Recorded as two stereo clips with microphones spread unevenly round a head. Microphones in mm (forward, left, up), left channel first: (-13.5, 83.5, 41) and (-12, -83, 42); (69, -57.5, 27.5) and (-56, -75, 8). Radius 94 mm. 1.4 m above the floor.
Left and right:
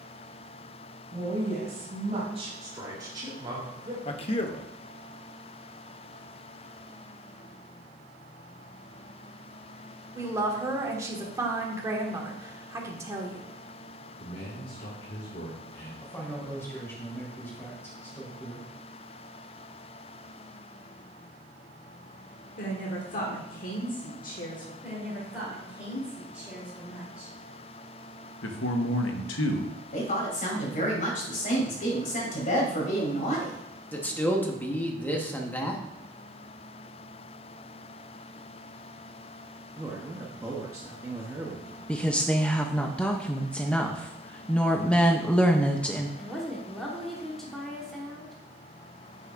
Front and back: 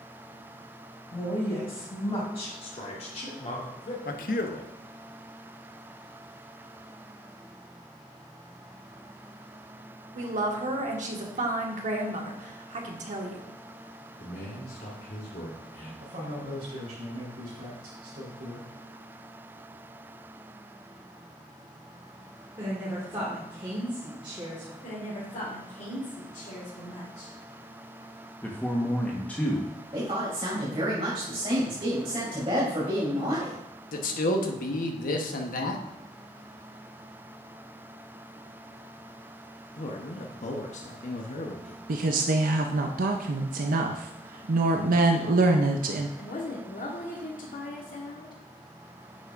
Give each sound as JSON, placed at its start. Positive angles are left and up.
{"t": 1.1, "sound": "a woman speaking", "azimuth_deg": -35, "distance_m": 4.5}
{"t": 2.6, "sound": "a man speaking", "azimuth_deg": -25, "distance_m": 3.0}
{"t": 4.0, "sound": "a man speaking", "azimuth_deg": 35, "distance_m": 0.7}
{"t": 10.2, "sound": "a woman speaking", "azimuth_deg": -160, "distance_m": 1.5}
{"t": 14.2, "sound": "a man speaking", "azimuth_deg": 45, "distance_m": 1.9}
{"t": 16.0, "sound": "a man speaking", "azimuth_deg": 165, "distance_m": 3.5}
{"t": 22.6, "sound": "a woman speaking", "azimuth_deg": 125, "distance_m": 1.5}
{"t": 24.8, "sound": "a woman speaking", "azimuth_deg": -5, "distance_m": 3.5}
{"t": 28.4, "sound": "a man speaking", "azimuth_deg": 90, "distance_m": 1.0}
{"t": 29.9, "sound": "a woman speaking", "azimuth_deg": 130, "distance_m": 3.0}
{"t": 33.9, "sound": "a man speaking", "azimuth_deg": 10, "distance_m": 1.0}
{"t": 39.8, "sound": "a man speaking", "azimuth_deg": -15, "distance_m": 0.8}
{"t": 41.9, "sound": "a woman speaking", "azimuth_deg": 175, "distance_m": 0.5}
{"t": 46.2, "sound": "a woman speaking", "azimuth_deg": 5, "distance_m": 1.3}